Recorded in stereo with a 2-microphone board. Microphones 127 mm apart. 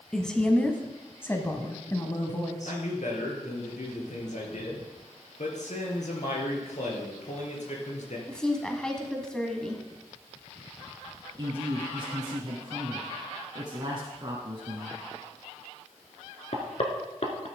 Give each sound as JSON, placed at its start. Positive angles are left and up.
{"t": 0.1, "sound": "a woman speaking", "side_deg": 5, "distance_m": 1.3}
{"t": 2.6, "sound": "a man speaking", "side_deg": 70, "distance_m": 3.0}
{"t": 8.3, "sound": "a woman speaking", "side_deg": 5, "distance_m": 1.1}
{"t": 11.4, "sound": "a man speaking", "side_deg": -35, "distance_m": 1.9}
{"t": 16.5, "sound": "knocking", "side_deg": 55, "distance_m": 1.6}